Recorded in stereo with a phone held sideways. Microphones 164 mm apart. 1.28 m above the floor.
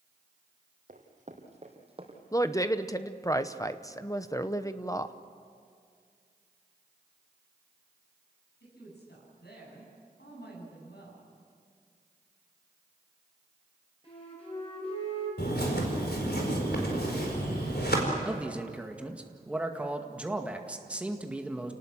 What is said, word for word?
Lord David attended prize fights and was their living law. If you had stopped there, all might have been well. Of these encouragements, what are called drawbacks seem to be the most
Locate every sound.
0.9 s running footsteps: 55° right (ahead or behind), 3 m; by 2.2 s 30° right (ahead or behind), 3 m
2.3 s a woman speaking: 20° left (ahead or behind), 0.9 m
8.6 s a woman speaking: 90° left, 10 m
14.0 s a flute: 35° left (ahead or behind), 7 m
15.4 s a bird: 85° left, 4.5 m
18.2 s a man speaking: 10° right (ahead or behind), 1.9 m